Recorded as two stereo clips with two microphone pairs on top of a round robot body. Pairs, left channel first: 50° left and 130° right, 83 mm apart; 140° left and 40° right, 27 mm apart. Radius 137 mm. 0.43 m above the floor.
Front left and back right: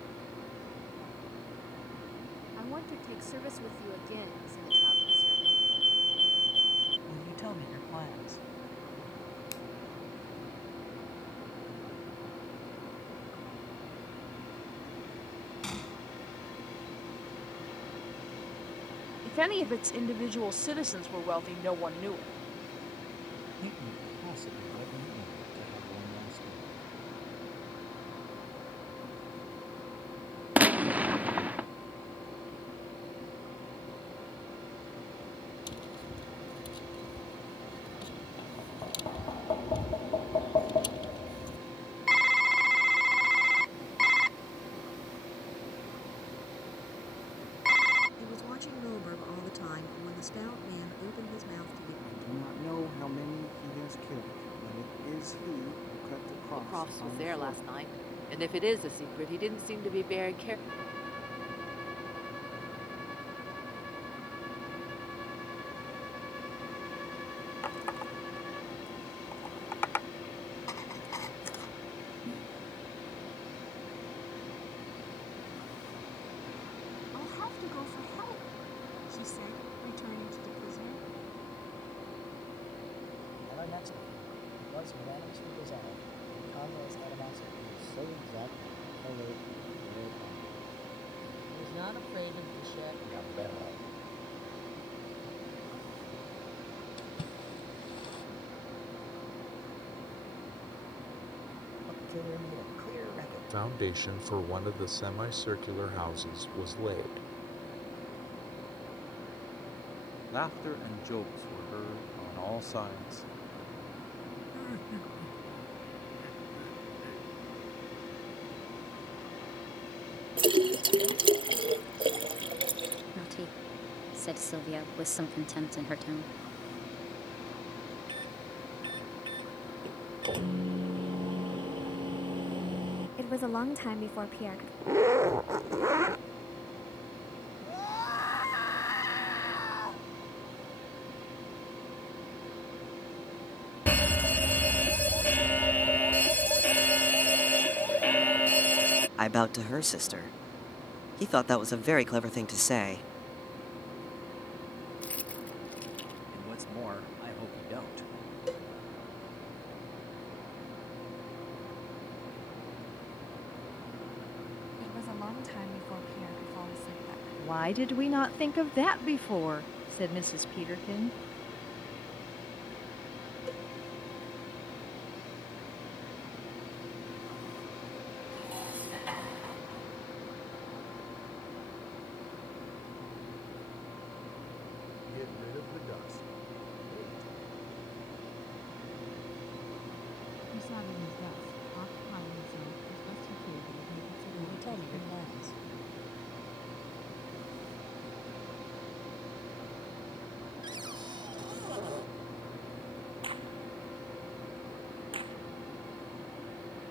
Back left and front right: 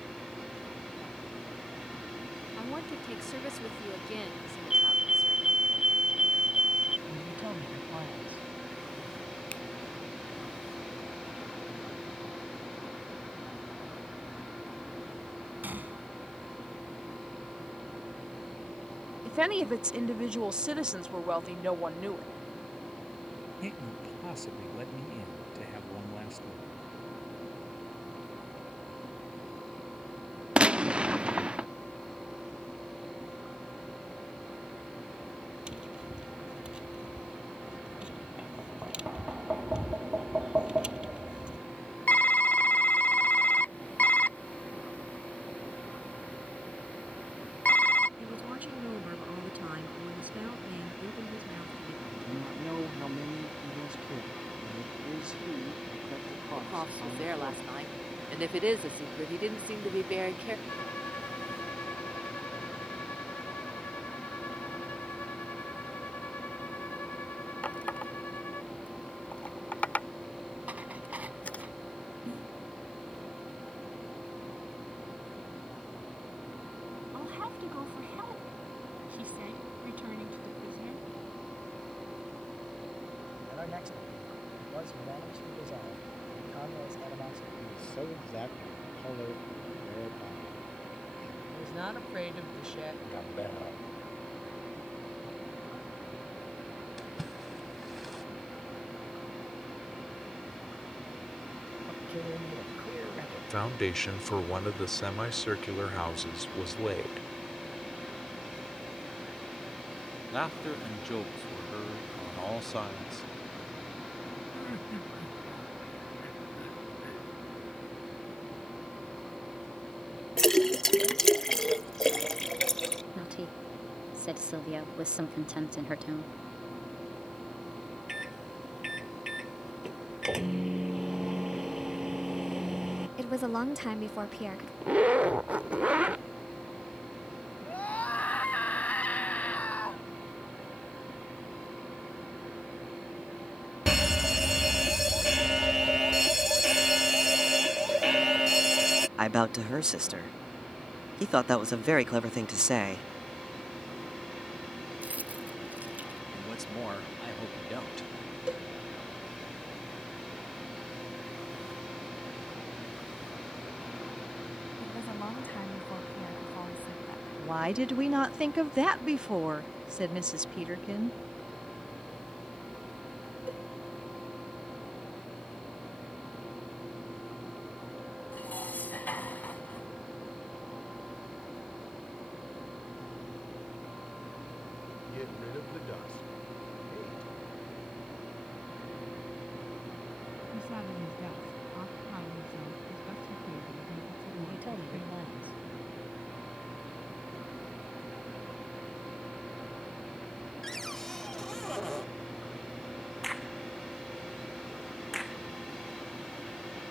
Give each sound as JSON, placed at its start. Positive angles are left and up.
{"t": 2.6, "sound": "a woman speaking", "azimuth_deg": -150}
{"t": 4.7, "sound": "a fire alarm", "azimuth_deg": -55}
{"t": 7.1, "sound": "a woman speaking", "azimuth_deg": -10}
{"t": 9.5, "sound": "a finger snap", "azimuth_deg": 100}
{"t": 15.6, "sound": "a gunshot", "azimuth_deg": -35}
{"t": 19.2, "sound": "a woman speaking", "azimuth_deg": -65}
{"t": 23.6, "sound": "a man speaking", "azimuth_deg": -135}
{"t": 30.6, "sound": "a gunshot", "azimuth_deg": -70}
{"t": 35.7, "sound": "tapping", "azimuth_deg": 20}
{"t": 42.1, "sound": "typing on a keyboard", "azimuth_deg": 145}
{"t": 48.2, "sound": "a woman speaking", "azimuth_deg": 0}
{"t": 52.0, "sound": "a man speaking", "azimuth_deg": 5}
{"t": 56.6, "sound": "a woman speaking", "azimuth_deg": -60}
{"t": 60.7, "sound": "a violin", "azimuth_deg": 150}
{"t": 67.6, "sound": "a running tap", "azimuth_deg": 115}
{"t": 70.7, "sound": "dishes clattering", "azimuth_deg": 0}
{"t": 72.2, "sound": "a snare drum", "azimuth_deg": -55}
{"t": 77.1, "sound": "a woman speaking", "azimuth_deg": 0}
{"t": 83.5, "sound": "a man speaking", "azimuth_deg": 20}
{"t": 87.6, "sound": "a man speaking", "azimuth_deg": -160}
{"t": 91.5, "sound": "a woman speaking", "azimuth_deg": -100}
{"t": 93.0, "sound": "a man speaking", "azimuth_deg": 165}
{"t": 97.0, "sound": "a splash", "azimuth_deg": 55}
{"t": 101.9, "sound": "a man speaking", "azimuth_deg": -75}
{"t": 103.5, "sound": "a man speaking", "azimuth_deg": -140}
{"t": 110.3, "sound": "a man speaking", "azimuth_deg": 70}
{"t": 114.5, "sound": "laughter", "azimuth_deg": 110}
{"t": 120.4, "sound": "a splash", "azimuth_deg": -145}
{"t": 123.2, "sound": "a woman speaking", "azimuth_deg": -50}
{"t": 128.1, "sound": "a microwave", "azimuth_deg": -105}
{"t": 133.2, "sound": "a woman speaking", "azimuth_deg": 25}
{"t": 134.8, "sound": "a zipper", "azimuth_deg": -75}
{"t": 137.7, "sound": "a scream", "azimuth_deg": 105}
{"t": 143.9, "sound": "a fire alarm", "azimuth_deg": 15}
{"t": 149.2, "sound": "a man speaking", "azimuth_deg": -40}
{"t": 155.0, "sound": "keys jangling", "azimuth_deg": -20}
{"t": 156.3, "sound": "a man speaking", "azimuth_deg": -145}
{"t": 158.5, "sound": "a cowbell", "azimuth_deg": -55}
{"t": 164.8, "sound": "a woman speaking", "azimuth_deg": 140}
{"t": 167.4, "sound": "a woman speaking", "azimuth_deg": -15}
{"t": 173.5, "sound": "a cowbell", "azimuth_deg": -40}
{"t": 178.3, "sound": "dishes clattering", "azimuth_deg": 160}
{"t": 185.1, "sound": "a man speaking", "azimuth_deg": 100}
{"t": 190.5, "sound": "a woman speaking", "azimuth_deg": 15}
{"t": 194.3, "sound": "a woman speaking", "azimuth_deg": -5}
{"t": 200.6, "sound": "a cupboard door", "azimuth_deg": -145}
{"t": 203.2, "sound": "a crack", "azimuth_deg": -125}